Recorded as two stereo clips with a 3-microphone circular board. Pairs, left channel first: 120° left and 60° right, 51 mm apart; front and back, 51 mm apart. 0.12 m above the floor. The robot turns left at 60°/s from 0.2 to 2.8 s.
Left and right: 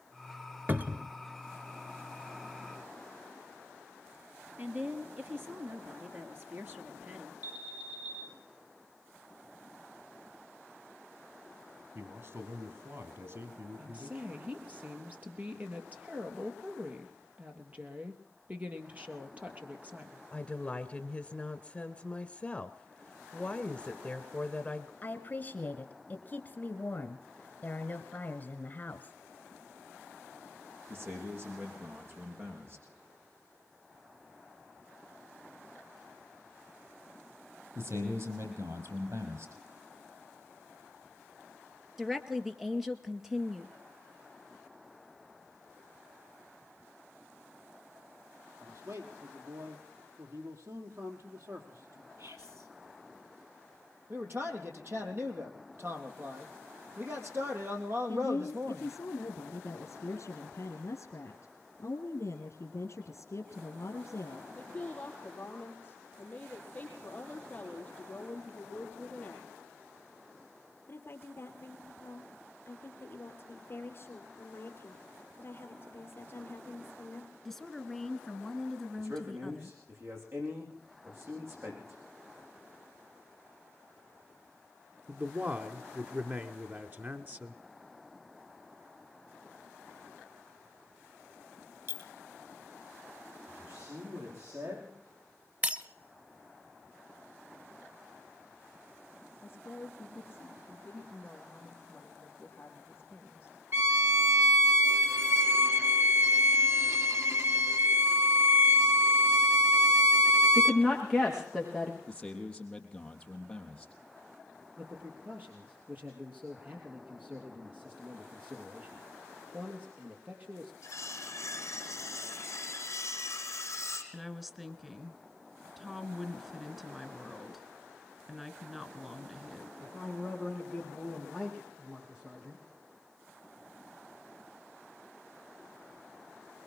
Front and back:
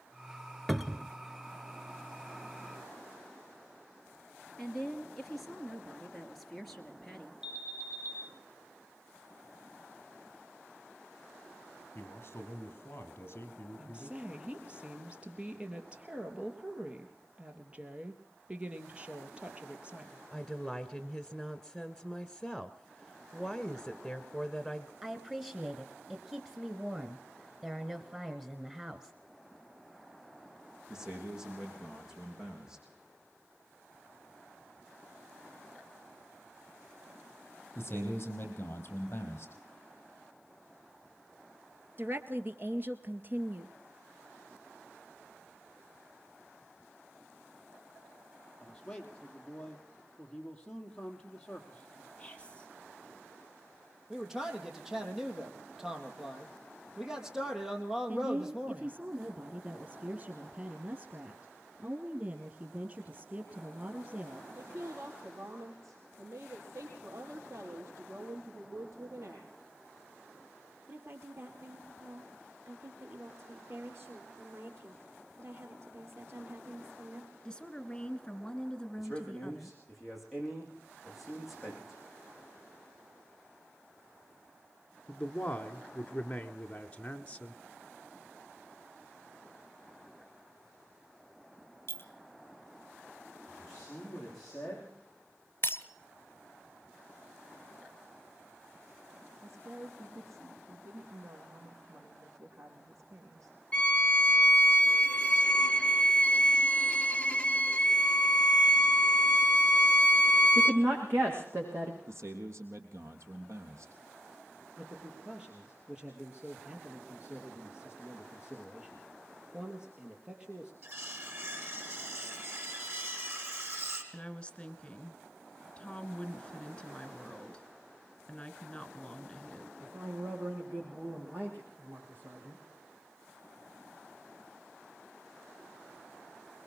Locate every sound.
0.7 s a cupboard door: 90° right, 0.8 m; by 1.1 s 115° right, 0.8 m
4.6 s a woman speaking: 90° right, 2 m
7.4 s an alarm: 115° right, 5.5 m
11.9 s a man speaking: 40° right, 3.5 m
13.8 s a woman speaking: 115° right, 3 m
20.3 s a woman speaking: 95° left, 1.2 m
25.0 s a woman speaking: 110° left, 1.3 m
30.9 s a man speaking: 105° right, 6 m
37.8 s a man speaking: 45° right, 3.5 m
42.0 s a woman speaking: 140° right, 1.9 m
48.6 s a man speaking: 75° right, 3 m
52.2 s whispering: 70° right, 2.5 m
54.1 s a man speaking: 100° right, 3.5 m
58.1 s a woman speaking: 130° left, 3 m
64.5 s a woman speaking: straight behind, 4.5 m
70.9 s a woman speaking: 160° left, 3 m
77.5 s a woman speaking: 40° left, 1.2 m
79.0 s a man speaking: 90° right, 9.5 m
85.1 s a man speaking: 50° right, 1.4 m
91.9 s a clink: 35° right, 2.5 m
93.5 s a man speaking: 80° right, 9.5 m
95.6 s breaking glass: 15° right, 1.1 m
99.4 s a woman speaking: 175° right, 4.5 m
103.7 s a violin: 60° right, 1.1 m
110.5 s a woman speaking: 140° right, 7.5 m
112.1 s a man speaking: 165° right, 3.5 m
114.8 s a man speaking: 110° right, 3 m
120.8 s cutlery clinking: 150° left, 4 m
124.1 s a woman speaking: 20° left, 1.4 m
129.8 s a man speaking: 135° right, 8.5 m